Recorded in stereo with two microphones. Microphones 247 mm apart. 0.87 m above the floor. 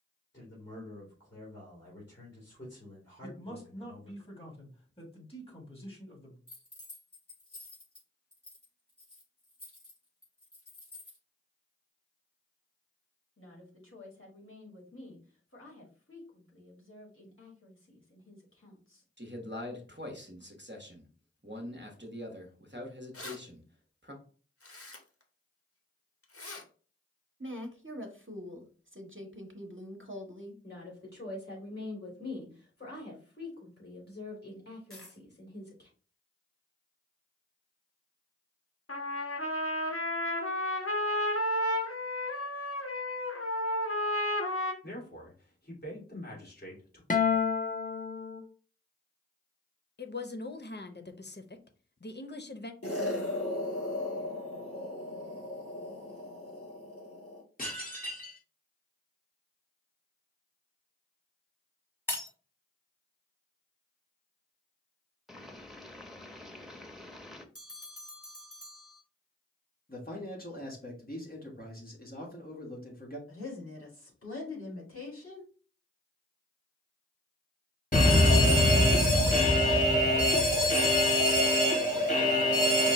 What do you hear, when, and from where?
0.3 s a man speaking: 45° left (ahead or behind), 2.5 m
3.2 s a man speaking: 20° left (ahead or behind), 2 m
6.5 s keys jangling: 65° left (ahead or behind), 3.5 m
13.4 s a woman speaking: 55° left (ahead or behind), 2 m
19.2 s a man speaking: 45° right (ahead or behind), 1.0 m
23.1 s keys jangling: 65° left (ahead or behind), 0.8 m
27.4 s a woman speaking: 50° right (ahead or behind), 0.8 m
30.6 s a woman speaking: 40° left (ahead or behind), 2.5 m
34.9 s a dropped coin: 60° left (ahead or behind), 1.6 m
38.9 s a trumpet: 65° left (ahead or behind), 0.9 m
44.8 s a man speaking: 40° left (ahead or behind), 2.5 m
47.1 s a guitar: 30° left (ahead or behind), 0.5 m
50.0 s a woman speaking: 45° left (ahead or behind), 0.6 m
52.8 s an explosion: 65° left (ahead or behind), 2.5 m
57.6 s dishes clattering: 35° left (ahead or behind), 1.7 m
62.1 s breaking glass: 10° left (ahead or behind), 1.2 m
65.3 s boiling: centre (ahead or behind), 0.5 m
67.5 s a bell: 70° left (ahead or behind), 1.3 m
69.9 s a man speaking: 35° left (ahead or behind), 1.3 m
73.3 s a woman speaking: 60° left (ahead or behind), 3 m
77.9 s a fire alarm: 30° left (ahead or behind), 1.8 m